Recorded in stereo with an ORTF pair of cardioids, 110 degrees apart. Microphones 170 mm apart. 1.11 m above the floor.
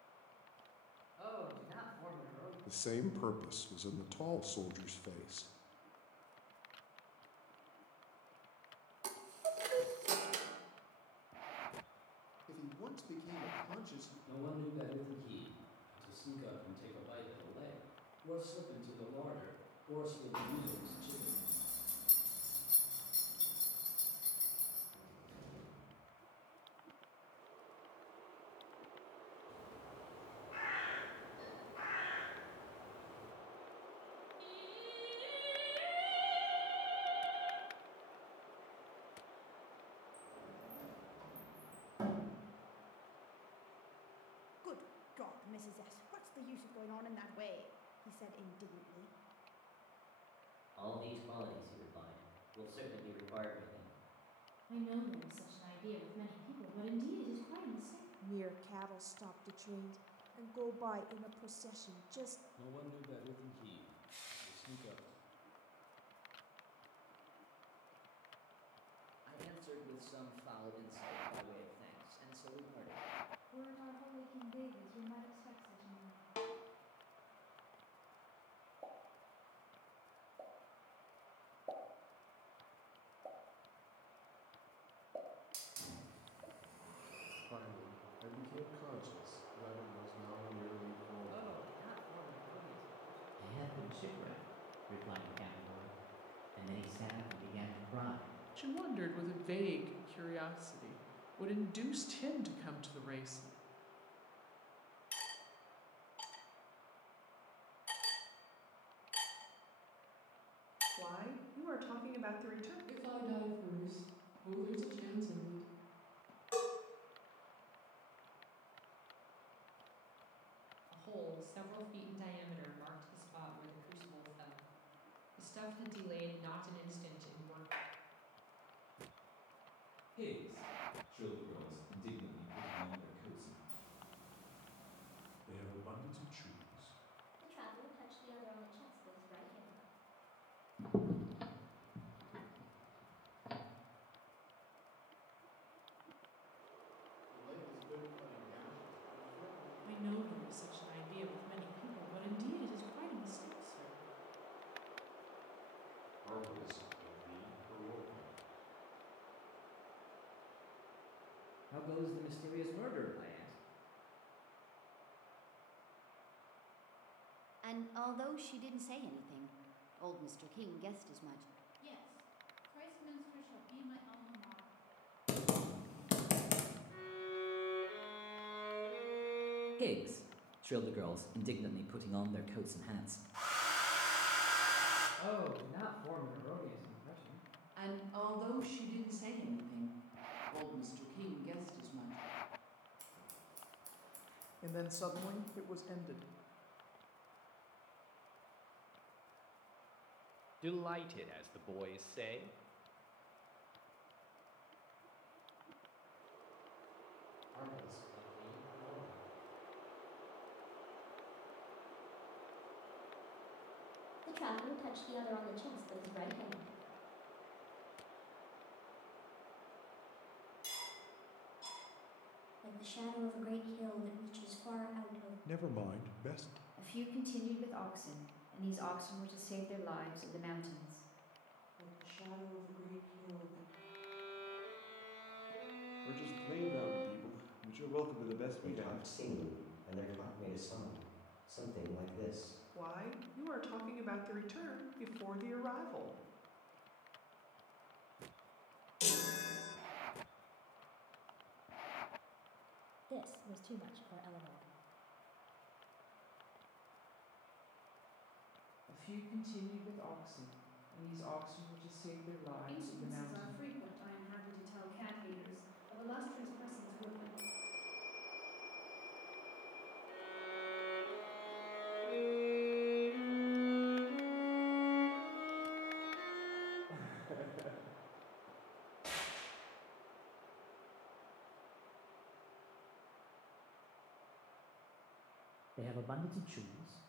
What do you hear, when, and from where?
1.2 s a man speaking: 5° right, 2.5 m
2.7 s a man speaking: 40° left, 0.6 m
9.0 s a chime: 50° right, 0.6 m
12.5 s a man speaking: 20° left, 1.1 m
14.3 s a man speaking: 55° left, 1.7 m
20.3 s a zipper: 30° left, 2 m
24.9 s a cupboard door: 70° right, 1.6 m
29.5 s a bird: 35° left, 2 m
34.4 s singing: 30° right, 1.2 m
40.1 s a sliding door: 25° right, 1.6 m
44.6 s a woman speaking: 65° left, 0.7 m
50.8 s a man speaking: 15° right, 3 m
54.7 s a woman speaking: 55° right, 1.1 m
58.2 s a woman speaking: 20° right, 0.5 m
62.6 s a man speaking: 40° left, 0.8 m
64.1 s crushing: 10° left, 4 m
69.3 s a man speaking: 65° right, 1.1 m
73.5 s a woman speaking: 25° left, 1.3 m
76.4 s a snare drum: 50° left, 0.9 m
78.8 s a pop: 10° right, 1.1 m
85.5 s a hiss: 65° right, 2 m
87.5 s a man speaking: 25° right, 1.0 m
91.3 s a man speaking: 50° right, 0.9 m
93.4 s a man speaking: 55° right, 0.9 m
98.6 s a woman speaking: straight ahead, 1.0 m
105.1 s cutlery clinking: 10° left, 0.5 m
111.0 s a woman speaking: 15° right, 1.6 m
112.9 s a woman speaking: 65° right, 2.5 m
116.5 s a bell: 10° left, 3 m
120.9 s a woman speaking: 55° right, 1.6 m
127.7 s a clap: 55° right, 2.5 m
130.2 s a man speaking: 60° left, 1.9 m
133.7 s a hiss: 10° left, 3.5 m
135.5 s a man speaking: 5° left, 2.5 m
137.4 s a woman speaking: straight ahead, 2.5 m
140.8 s a crack: straight ahead, 0.8 m
147.3 s a man speaking: 25° right, 4 m
149.8 s a woman speaking: 50° right, 1.2 m
156.2 s a man speaking: 30° right, 3.5 m
161.7 s a man speaking: 65° left, 0.8 m
167.6 s a woman speaking: 55° right, 0.6 m
171.8 s a woman speaking: 60° left, 1.5 m
175.3 s typing on a keyboard: 55° left, 0.8 m
176.9 s a violin: 25° left, 2.5 m
179.8 s a man speaking: 15° right, 0.7 m
183.3 s a hair dryer: straight ahead, 2 m
185.2 s a man speaking: 60° left, 0.9 m
187.8 s a woman speaking: 65° right, 1.5 m
193.0 s scissors: 25° right, 1.2 m
194.6 s a woman speaking: 15° left, 0.8 m
200.6 s a man speaking: 10° right, 0.5 m
207.5 s a man speaking: 25° right, 3 m
214.3 s a woman speaking: 25° left, 2.0 m
220.6 s cutlery clinking: 25° left, 3.5 m
222.6 s a woman speaking: 5° left, 2 m
225.4 s a man speaking: 45° left, 0.6 m
226.8 s a woman speaking: 10° left, 1.5 m
231.8 s a woman speaking: 5° left, 2.5 m
233.7 s a violin: 40° right, 1.5 m
236.1 s a man speaking: 40° left, 0.9 m
238.6 s a man speaking: 45° left, 3.5 m
242.8 s a woman speaking: 5° left, 1.7 m
249.0 s a chime: 45° left, 0.6 m
253.1 s a woman speaking: 30° right, 0.7 m
258.9 s a woman speaking: 25° left, 1.1 m
262.7 s a woman speaking: 45° left, 2.5 m
267.4 s a bell: 20° left, 2.5 m
270.1 s a violin: 65° left, 1.5 m
276.9 s laughter: 35° right, 0.7 m
279.0 s a gunshot: 5° left, 2 m
285.8 s a man speaking: 10° right, 0.6 m